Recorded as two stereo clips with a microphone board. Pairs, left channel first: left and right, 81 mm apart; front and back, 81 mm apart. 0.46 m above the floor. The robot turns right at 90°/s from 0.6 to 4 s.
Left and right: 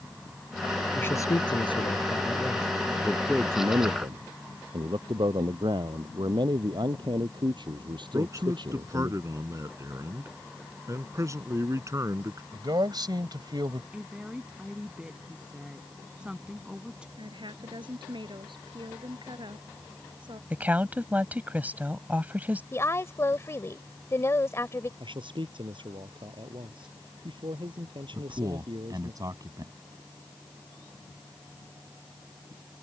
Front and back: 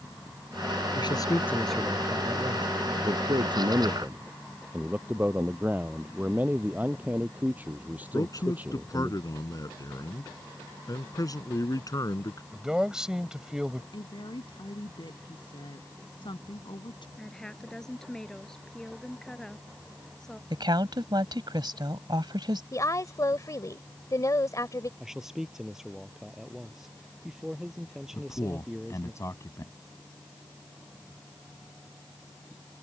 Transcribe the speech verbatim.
I shall speak to Mister Westcott at length. They appeared to many of them, and he looked about on the ground where many of the uncanny creatures were still Goldsmith departed on that errand, and presently returned. The dog seemed to feel the... A very tidy bit, he said. Something over... At half a dozen tomatoes, peeled and cut up. So... The Count of Monte Cristo offered his... The eyes flow freely. The nose after... Be I shall speak to Mister Walcott at once, before his intention is pool and its occupant.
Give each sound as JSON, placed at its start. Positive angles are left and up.
{"t": 0.9, "sound": "a man speaking", "azimuth_deg": 20}
{"t": 3.0, "sound": "a man speaking", "azimuth_deg": 165}
{"t": 8.1, "sound": "a man speaking", "azimuth_deg": -40}
{"t": 12.5, "sound": "a man speaking", "azimuth_deg": -100}
{"t": 13.9, "sound": "a woman speaking", "azimuth_deg": -15}
{"t": 17.2, "sound": "a woman speaking", "azimuth_deg": -85}
{"t": 20.5, "sound": "a woman speaking", "azimuth_deg": -160}
{"t": 22.7, "sound": "a woman speaking", "azimuth_deg": 40}
{"t": 25.0, "sound": "a man speaking", "azimuth_deg": -95}
{"t": 28.1, "sound": "a man speaking", "azimuth_deg": -50}